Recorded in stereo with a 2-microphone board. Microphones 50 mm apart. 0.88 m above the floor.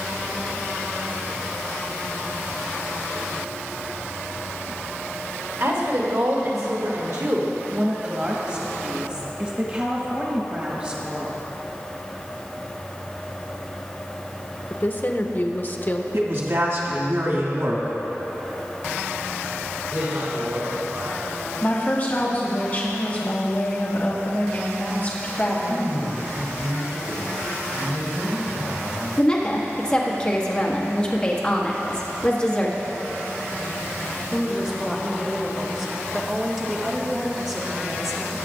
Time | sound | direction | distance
5.6 | a woman speaking | 80° right | 3 m
7.7 | a woman speaking | 40° right (ahead or behind) | 1.3 m
14.7 | a woman speaking | 40° left (ahead or behind) | 0.8 m
16.1 | a man speaking | 60° right (ahead or behind) | 1.7 m
19.9 | a man speaking | 80° right | 3 m
21.6 | a woman speaking | 30° left (ahead or behind) | 1.7 m
25.6 | a man speaking | 85° right | 3 m
29.2 | a woman speaking | 15° left (ahead or behind) | 1.6 m
34.3 | a woman speaking | 10° right (ahead or behind) | 1.7 m